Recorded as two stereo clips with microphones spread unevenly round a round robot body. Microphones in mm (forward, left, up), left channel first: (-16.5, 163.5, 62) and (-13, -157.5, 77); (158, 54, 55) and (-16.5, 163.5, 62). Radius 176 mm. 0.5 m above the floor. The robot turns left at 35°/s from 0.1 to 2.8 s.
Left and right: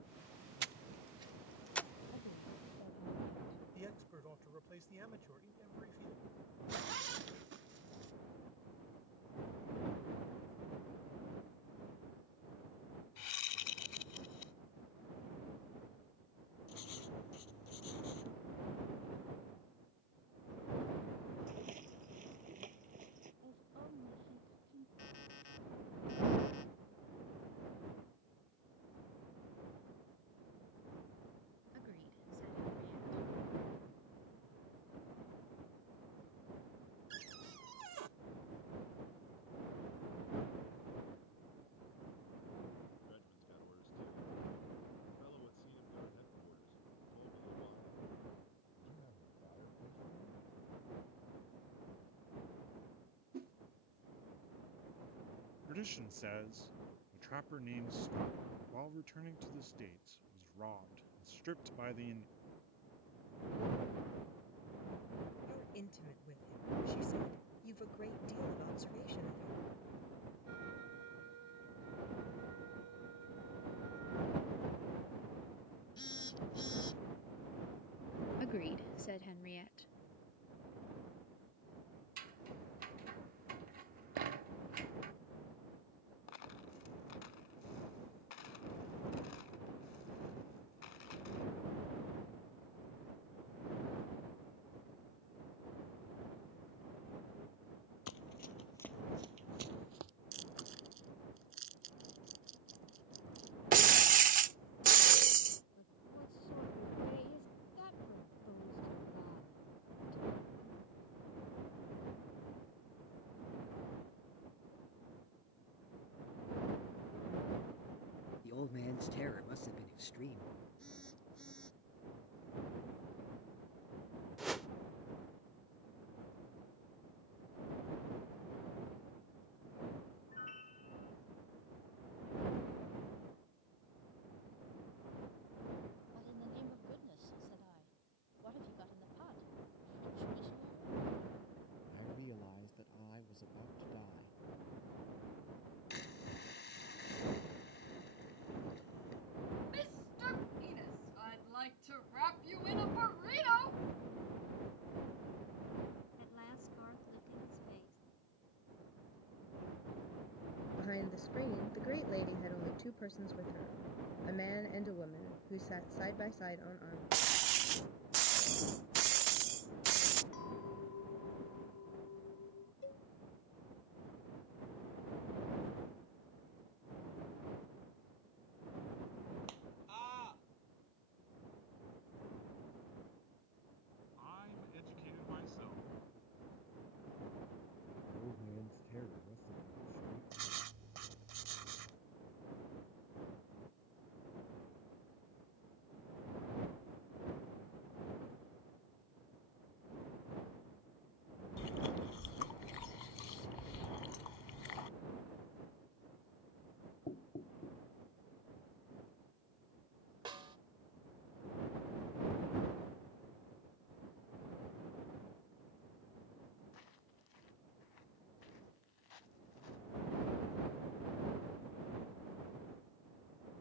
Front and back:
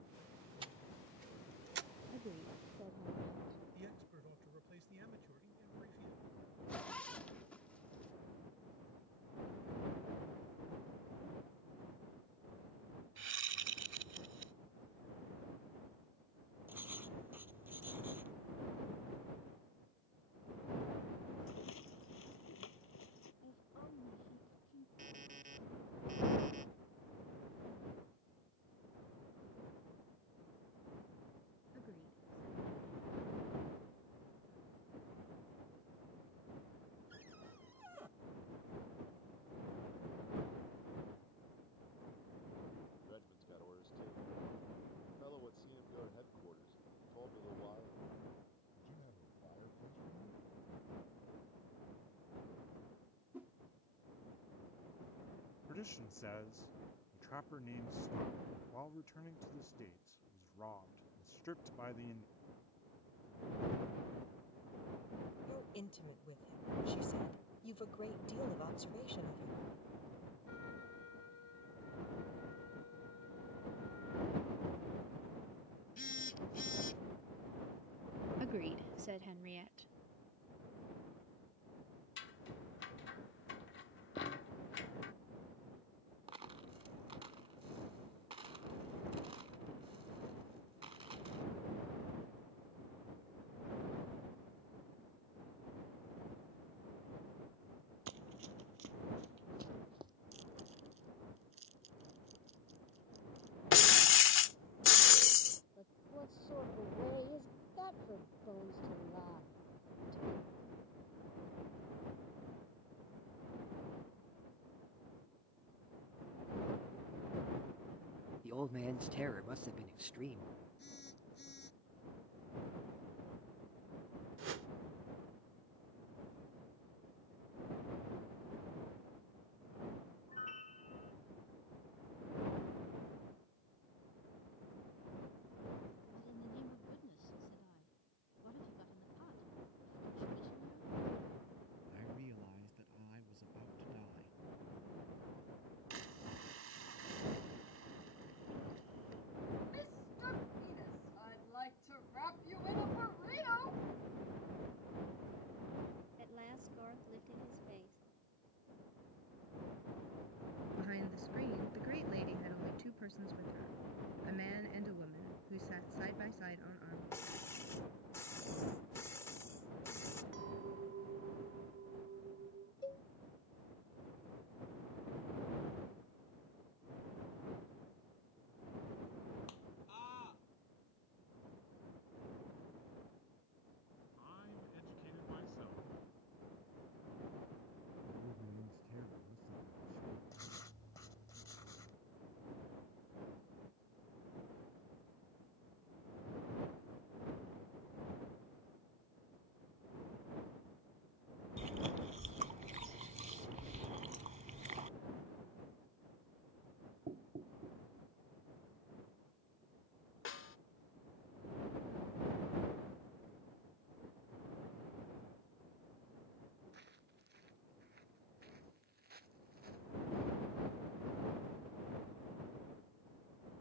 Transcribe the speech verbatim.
Agreed, said Martin. The expert ought to replace the amateur in every field. Tradition says a trapper named Scott, while returning to the States, was robbed and stripped by the Indians. You're intimate with him, she said. You've a great deal of observation of him. Agreed, said Henriette. The old man's terror must have been extreme. To wrap you in a burrito! At last, Garth lifted his face. Behind the screen, the great lady had only two persons with her, a man and a woman, who sat side by side on arms.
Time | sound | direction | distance
0.6 | breathing | 145° right | ?
2.1 | a woman speaking | 100° left | ?
3.7 | a man speaking | 170° right | ?
6.7 | a zipper | 110° right | ?
13.2 | a whoosh | 120° left | ?
16.7 | writing | 65° left | ?
21.5 | a rattle | 20° right | ?
23.4 | a woman speaking | 30° right | ?
25.0 | an alarm clock | 95° left | ?
31.7 | a woman speaking | 120° right | ?
37.1 | a cupboard door | 130° right | ?
43.1 | a man speaking | 40° left | ?
48.8 | a man speaking | 20° left | ?
53.3 | a whoosh | 130° right | ?
55.7 | a man speaking | 80° right | ?
65.5 | a woman speaking | 30° left | ?
70.5 | a trumpet | 45° right | ?
76.0 | a phone buzzing | 15° left | ?
78.4 | a woman speaking | 125° left | ?
82.2 | scissors | 25° right | ?
84.2 | a dropped coin | 110° right | ?
86.3 | a dropped coin | 85° left | ?
98.1 | running footsteps | 140° left | ?
100.3 | chewing | 140° right | ?
103.7 | breaking glass | 25° right | ?
105.8 | a woman speaking | 40° left | ?
118.4 | a man speaking | 65° left | ?
120.8 | a phone buzzing | 5° left | ?
124.4 | a whoosh | straight behind | ?
130.3 | a piano | 25° left | ?
136.1 | a woman speaking | 70° right | ?
141.9 | a man speaking | 165° left | ?
145.9 | a splash | 150° left | ?
149.7 | a shout | 100° right | ?
156.2 | a woman speaking | 105° left | ?
160.8 | a woman speaking | 170° left | ?
167.1 | breaking glass | 110° right | ?
170.3 | a clink | 120° left | ?
172.8 | a cowbell | 35° left | ?
179.5 | a scream | 65° right | ?
184.2 | a man speaking | 70° right | ?
188.1 | a man speaking | 175° left | ?
190.3 | writing | 110° right | ?
201.6 | chewing | 90° left | ?
207.1 | knocking | 140° left | ?
210.2 | a snare drum | 10° right | ?
216.7 | footsteps | 115° left | ?